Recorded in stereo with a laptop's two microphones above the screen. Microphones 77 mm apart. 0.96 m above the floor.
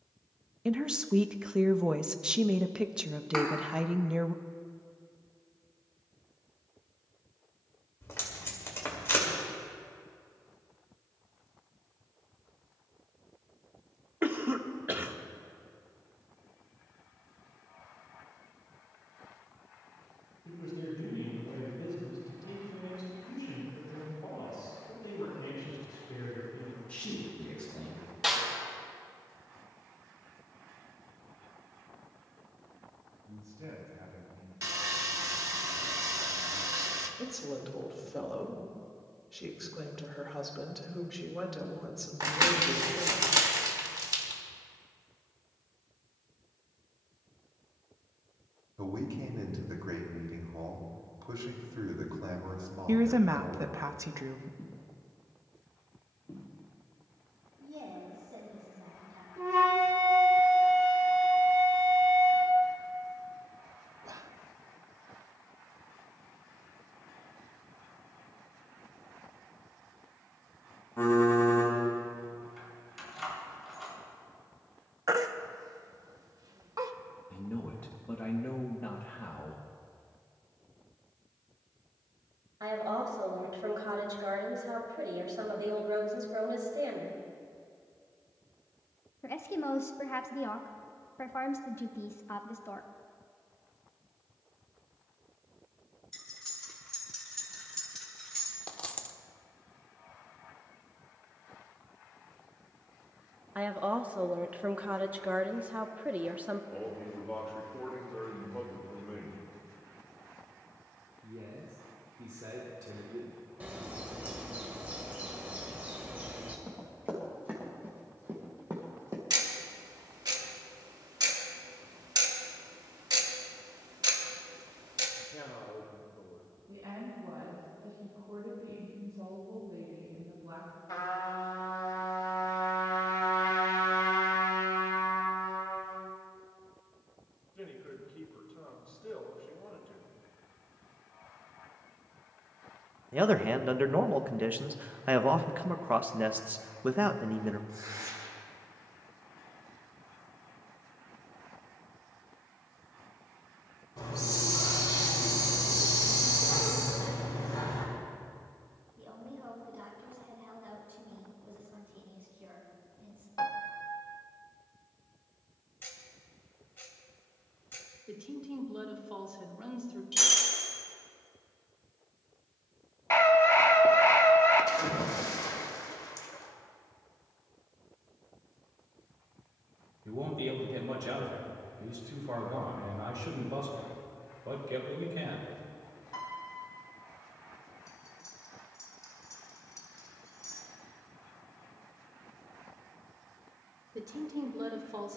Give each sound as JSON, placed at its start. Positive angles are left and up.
{"t": 0.7, "sound": "a woman speaking", "side_deg": -15, "distance_m": 0.7}
{"t": 3.3, "sound": "a thud", "side_deg": 10, "distance_m": 4.5}
{"t": 8.0, "sound": "tape being pulled", "side_deg": 40, "distance_m": 1.9}
{"t": 14.2, "sound": "a cough", "side_deg": -30, "distance_m": 1.2}
{"t": 20.4, "sound": "a man speaking", "side_deg": 75, "distance_m": 6.0}
{"t": 26.9, "sound": "a man speaking", "side_deg": 15, "distance_m": 6.0}
{"t": 28.2, "sound": "a snare drum", "side_deg": 0, "distance_m": 5.0}
{"t": 33.2, "sound": "a man speaking", "side_deg": -55, "distance_m": 5.5}
{"t": 34.6, "sound": "sawing", "side_deg": -45, "distance_m": 0.8}
{"t": 37.2, "sound": "a woman speaking", "side_deg": 0, "distance_m": 1.6}
{"t": 42.2, "sound": "crumpling", "side_deg": -65, "distance_m": 2.0}
{"t": 48.8, "sound": "a man speaking", "side_deg": -75, "distance_m": 2.5}
{"t": 52.9, "sound": "a woman speaking", "side_deg": -45, "distance_m": 0.7}
{"t": 54.6, "sound": "footsteps", "side_deg": 40, "distance_m": 3.5}
{"t": 57.6, "sound": "a woman speaking", "side_deg": -85, "distance_m": 5.0}
{"t": 59.4, "sound": "a flute", "side_deg": -50, "distance_m": 3.5}
{"t": 64.0, "sound": "whispering", "side_deg": -50, "distance_m": 0.5}
{"t": 71.0, "sound": "typing on a keyboard", "side_deg": 35, "distance_m": 5.0}
{"t": 72.6, "sound": "keys jangling", "side_deg": -5, "distance_m": 6.0}
{"t": 75.1, "sound": "a baby crying", "side_deg": -55, "distance_m": 0.8}
{"t": 77.3, "sound": "a man speaking", "side_deg": 30, "distance_m": 0.9}
{"t": 82.6, "sound": "a woman speaking", "side_deg": -70, "distance_m": 3.0}
{"t": 89.2, "sound": "a woman speaking", "side_deg": 40, "distance_m": 0.7}
{"t": 96.1, "sound": "cutlery clinking", "side_deg": 5, "distance_m": 3.0}
{"t": 98.7, "sound": "a dropped coin", "side_deg": 20, "distance_m": 0.9}
{"t": 103.5, "sound": "a woman speaking", "side_deg": -20, "distance_m": 0.7}
{"t": 106.7, "sound": "a man speaking", "side_deg": 5, "distance_m": 1.7}
{"t": 111.2, "sound": "a man speaking", "side_deg": -65, "distance_m": 2.5}
{"t": 113.6, "sound": "a bird", "side_deg": -25, "distance_m": 1.5}
{"t": 116.7, "sound": "running footsteps", "side_deg": -20, "distance_m": 3.0}
{"t": 119.3, "sound": "ticking", "side_deg": -70, "distance_m": 1.6}
{"t": 125.2, "sound": "a man speaking", "side_deg": 55, "distance_m": 1.7}
{"t": 126.7, "sound": "a woman speaking", "side_deg": -65, "distance_m": 5.0}
{"t": 130.9, "sound": "a trumpet", "side_deg": 65, "distance_m": 2.5}
{"t": 137.6, "sound": "a man speaking", "side_deg": 15, "distance_m": 2.0}
{"t": 143.1, "sound": "a man speaking", "side_deg": -25, "distance_m": 0.5}
{"t": 147.7, "sound": "tearing paper", "side_deg": -65, "distance_m": 4.0}
{"t": 154.0, "sound": "a hiss", "side_deg": 70, "distance_m": 4.0}
{"t": 159.0, "sound": "a woman speaking", "side_deg": -30, "distance_m": 5.0}
{"t": 163.4, "sound": "a piano", "side_deg": 65, "distance_m": 0.7}
{"t": 165.8, "sound": "ticking", "side_deg": 30, "distance_m": 1.5}
{"t": 168.1, "sound": "a woman speaking", "side_deg": -15, "distance_m": 2.5}
{"t": 170.1, "sound": "breaking glass", "side_deg": -5, "distance_m": 4.0}
{"t": 173.1, "sound": "a scream", "side_deg": 40, "distance_m": 1.6}
{"t": 174.7, "sound": "a splash", "side_deg": 70, "distance_m": 1.9}
{"t": 180.1, "sound": "a man speaking", "side_deg": -65, "distance_m": 3.5}
{"t": 186.1, "sound": "a piano", "side_deg": 80, "distance_m": 2.5}
{"t": 187.9, "sound": "cutlery clinking", "side_deg": 50, "distance_m": 4.0}
{"t": 193.9, "sound": "a woman speaking", "side_deg": -60, "distance_m": 1.4}